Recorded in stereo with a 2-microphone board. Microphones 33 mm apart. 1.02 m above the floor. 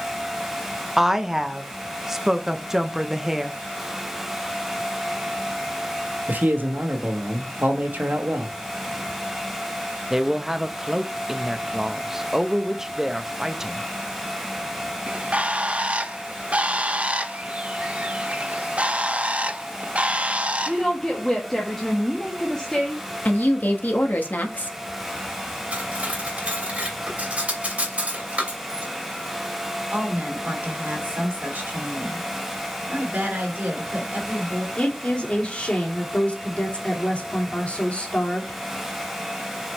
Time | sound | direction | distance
1.0 | a woman speaking | 10° right (ahead or behind) | 0.8 m
6.3 | a man speaking | 65° right (ahead or behind) | 1.1 m
10.1 | a man speaking | 15° right (ahead or behind) | 0.7 m
15.1 | a bird | 40° right (ahead or behind) | 0.6 m
20.7 | a woman speaking | 10° left (ahead or behind) | 1.3 m
23.2 | a woman speaking | 60° left (ahead or behind) | 1.2 m
25.7 | cutlery clinking | 40° right (ahead or behind) | 2.5 m
29.9 | a woman speaking | 60° right (ahead or behind) | 3 m
34.8 | a woman speaking | 40° left (ahead or behind) | 2.5 m